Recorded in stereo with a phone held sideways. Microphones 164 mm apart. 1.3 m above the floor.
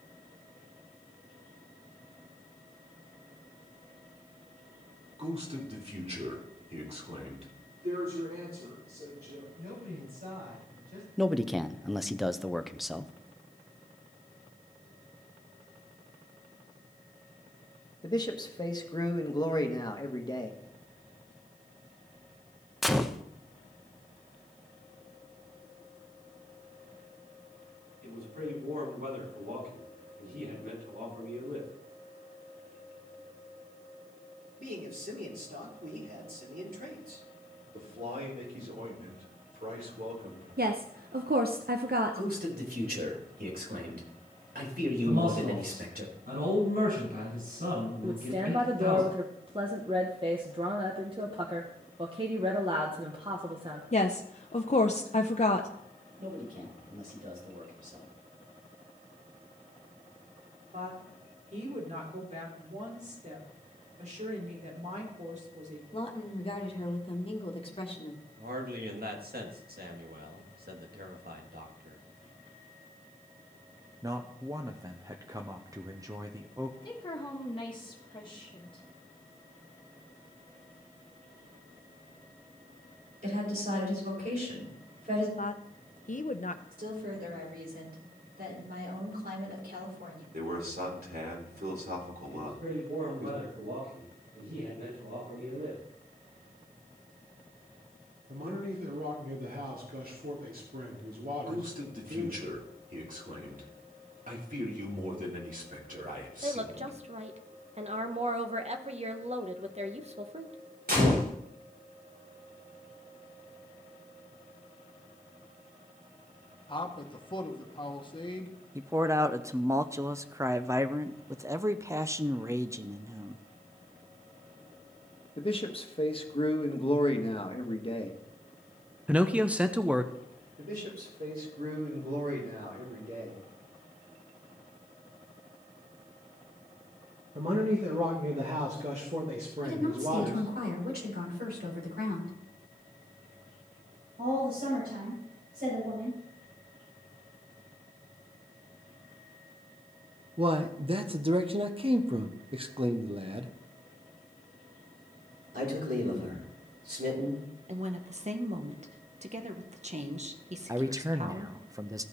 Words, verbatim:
Ghost of the future, he exclaimed. There's your answer, said Jim. Nobody inside. Just... Nobody can, unless he does the work himself. The bishop's face grew in glory now every day. It was pretty warm weather for walking, and he had meant to offer me a lift. Being of simian stock, we had simian traits. The fly in Mickey's ointment, thrice welcome. Yes, of course, I forgot. Ghost of the future, he exclaimed. I fear you more than any spectre. An old merchant and his son would stand by the door with her pleasant red face drawn up into a pucker, while Katie read aloud some impossible sound. Yes, of course, I forgot. Nobody can, unless he does the work himself. But he would not go back one step, assuring me that my horse was a... Lawton regarded her with a mingled expression. Hardly in that sense, Samuel, said the terrified doctor. Not one of them had come up to enjoy the oak. Take her home nice prescient. It had decided his vocation. Fed his blood. He would not. Still further, I reasoned, that in my own climate of California. They were a suntan, philosophical love. It was pretty warm weather for walking, and he had meant to offer me a lift. From underneath the rock near the house gushed forth a spring whose water... Ghost of the future, he exclaimed. I fear you more than any spectre I have seen. They look just right, and are moreover every year loaded with their useful fruit. Up at the foot of the palisade, he poured out a tumultuous cry, vibrant with every passion raging in him. The bishop's face grew in glory now every day. Pinocchio set to work. The bishop's face grew in glory now every day. From underneath the rock near the house gushed forth a spring. I did not stay to inquire which had gone first over the ground. All the summertime, said the woman. Why, that's the direction I came from, exclaimed the lad. I took leave of her, smitten. And when at the same moment, together with the change, he I return now from this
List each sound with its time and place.
5.2 s a man speaking: 40° right (ahead or behind), 3.5 m
7.8 s a woman speaking: 80° right, 3.5 m
9.6 s a woman speaking: 70° right (ahead or behind), 5 m
11.2 s a man speaking: centre (ahead or behind), 0.5 m
18.0 s a man speaking: 25° left (ahead or behind), 1.2 m
22.8 s a gunshot: centre (ahead or behind), 0.6 m
28.0 s a man speaking: 70° right (ahead or behind), 7 m
34.6 s a man speaking: 70° right (ahead or behind), 4 m
37.7 s a man speaking: 65° right (ahead or behind), 5 m
40.6 s a woman speaking: 80° right, 0.6 m
42.1 s a man speaking: 75° right (ahead or behind), 4 m
45.0 s a man speaking: 70° right (ahead or behind), 5.5 m
48.0 s a woman speaking: 35° right (ahead or behind), 1.2 m
53.9 s a woman speaking: 45° left (ahead or behind), 0.6 m
56.2 s a man speaking: 80° right, 4 m
60.7 s a woman speaking: 50° right (ahead or behind), 3 m
65.9 s a woman speaking: 35° left (ahead or behind), 1.5 m
68.4 s a man speaking: 75° right (ahead or behind), 1.7 m
74.0 s a man speaking: 20° right (ahead or behind), 0.7 m
76.8 s a woman speaking: 30° left (ahead or behind), 1.4 m
83.2 s a woman speaking: 65° right (ahead or behind), 6 m
85.4 s a woman speaking: 55° left (ahead or behind), 0.7 m
86.7 s a woman speaking: 85° right, 5 m
90.3 s a man speaking: 85° right, 3.5 m
92.3 s a man speaking: 85° right, 7 m
98.3 s a man speaking: 70° right (ahead or behind), 2.5 m
101.5 s a man speaking: 60° right (ahead or behind), 3 m
106.4 s a woman speaking: 45° right (ahead or behind), 1.0 m
110.9 s a gunshot: 80° right, 4 m
116.7 s a man speaking: 30° left (ahead or behind), 1.2 m
118.8 s a man speaking: 20° right (ahead or behind), 0.5 m
125.4 s a man speaking: 35° left (ahead or behind), 1.2 m
129.1 s a man speaking: 10° right (ahead or behind), 0.6 m
130.6 s a man speaking: 85° right, 5 m
137.3 s a man speaking: 45° right (ahead or behind), 1.6 m
139.6 s a woman speaking: 85° right, 4.5 m
144.2 s a woman speaking: 80° right, 7 m
150.4 s a man speaking: 35° right (ahead or behind), 0.9 m
155.5 s a man speaking: 85° right, 4.5 m
157.7 s a woman speaking: 45° right (ahead or behind), 1.1 m
160.7 s a man speaking: 20° right (ahead or behind), 0.6 m